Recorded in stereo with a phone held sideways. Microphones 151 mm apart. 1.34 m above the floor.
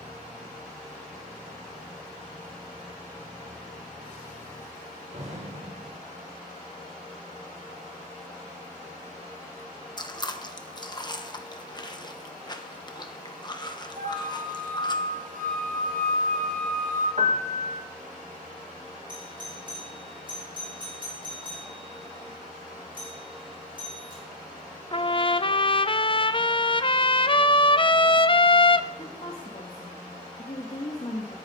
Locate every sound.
5.1 s an explosion: 55° right (ahead or behind), 4 m
10.0 s chewing: 30° left (ahead or behind), 1.2 m
14.0 s a flute: 65° right (ahead or behind), 4.5 m
17.2 s a piano: 50° right (ahead or behind), 2.0 m
19.1 s a doorbell: 30° right (ahead or behind), 4.5 m
24.9 s a trumpet: 35° left (ahead or behind), 0.6 m
28.9 s a woman speaking: 45° left (ahead or behind), 2 m